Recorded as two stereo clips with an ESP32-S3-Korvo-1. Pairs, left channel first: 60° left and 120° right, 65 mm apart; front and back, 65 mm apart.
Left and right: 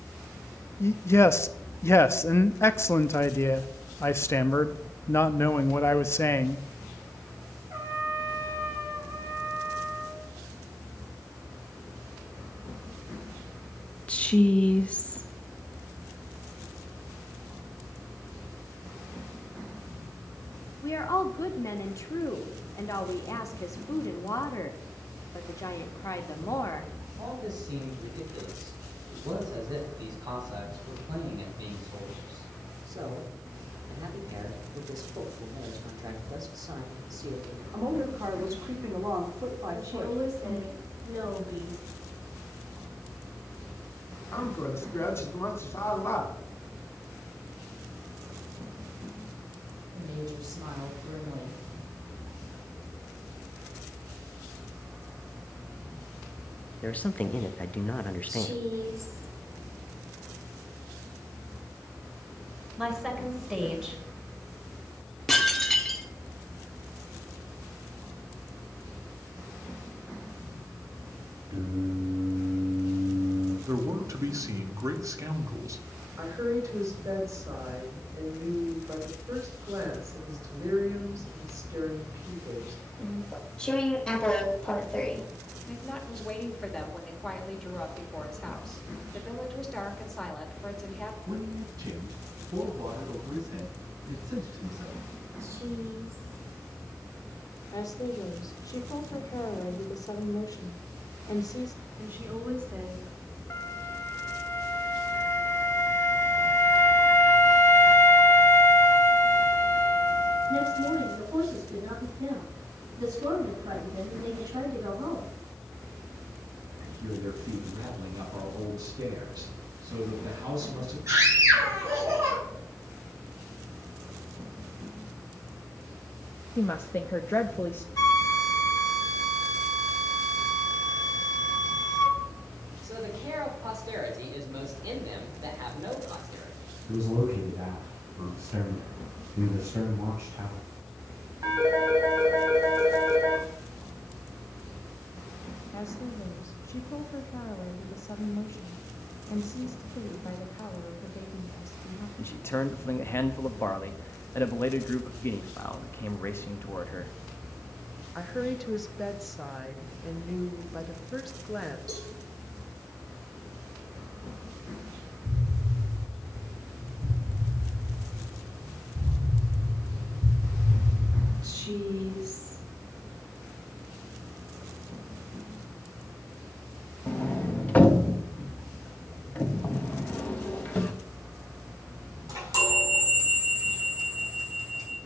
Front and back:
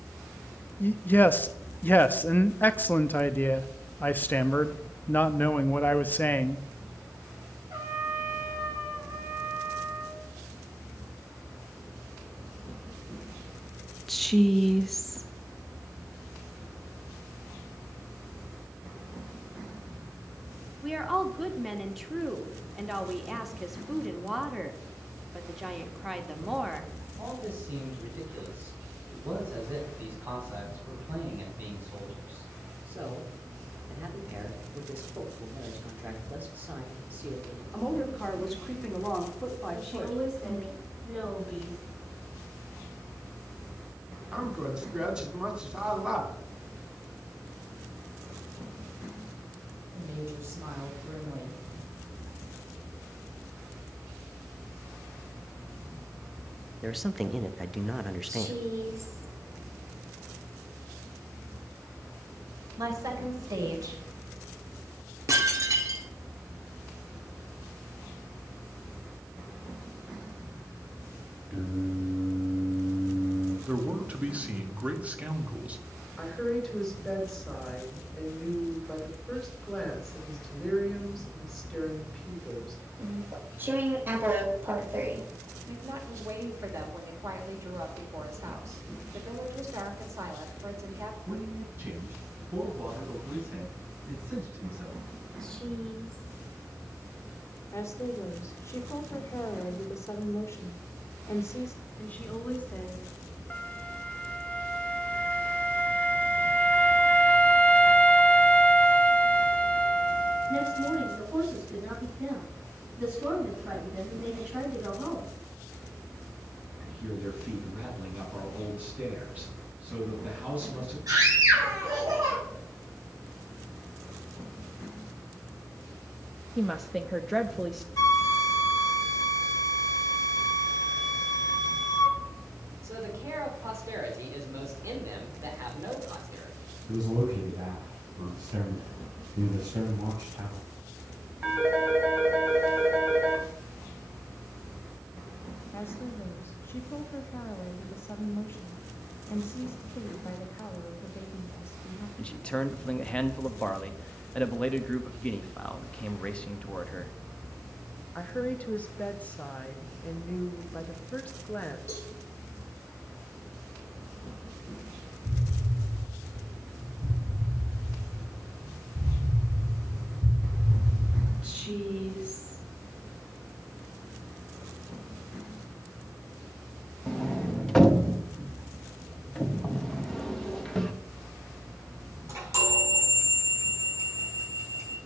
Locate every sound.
0.8 s a man speaking: 45° left, 0.6 m
7.7 s a trumpet: 160° right, 3 m
14.1 s a woman speaking: 85° left, 0.8 m
20.8 s a woman speaking: 95° left, 1.5 m
27.2 s a man speaking: 120° right, 5 m
32.9 s a man speaking: 120° right, 2.5 m
37.7 s a woman speaking: 90° right, 2.5 m
39.7 s a woman speaking: 100° right, 6.5 m
44.3 s a man speaking: 105° left, 2 m
49.9 s a woman speaking: 130° right, 4 m
56.8 s a man speaking: 95° left, 0.7 m
58.3 s a woman speaking: 150° right, 2.5 m
62.8 s a woman speaking: 160° left, 3 m
65.3 s dishes clattering: 145° left, 1.4 m
71.5 s singing: 100° right, 5.5 m
73.7 s a man speaking: 115° right, 1.6 m
76.2 s a woman speaking: 90° right, 4 m
83.0 s chewing: 135° left, 1.1 m
85.7 s a woman speaking: 145° left, 2.5 m
91.2 s a man speaking: 125° right, 7.5 m
95.4 s a woman speaking: 80° right, 2.5 m
97.7 s a woman speaking: 40° left, 2.0 m
102.0 s a woman speaking: 65° right, 1.8 m
103.5 s a flute: 55° left, 0.6 m
110.5 s a woman speaking: 110° right, 7 m
116.7 s a man speaking: 110° right, 6.5 m
121.1 s a scream: 155° right, 5 m
126.6 s a woman speaking: 90° left, 0.6 m
128.0 s a flute: 25° left, 1.2 m
132.8 s a man speaking: 140° right, 3 m
136.9 s a man speaking: 160° right, 4 m
141.4 s a phone ringing: 110° right, 3.5 m
145.7 s a woman speaking: 40° left, 1.6 m
152.2 s a man speaking: 60° left, 1.0 m
158.2 s a woman speaking: 35° right, 1.1 m
161.9 s a cowbell: 135° right, 7.5 m
165.2 s an explosion: 100° right, 4.5 m
171.4 s a woman speaking: 105° right, 5 m
177.1 s a sliding door: 70° left, 1.1 m
182.3 s a chime: 140° right, 7.5 m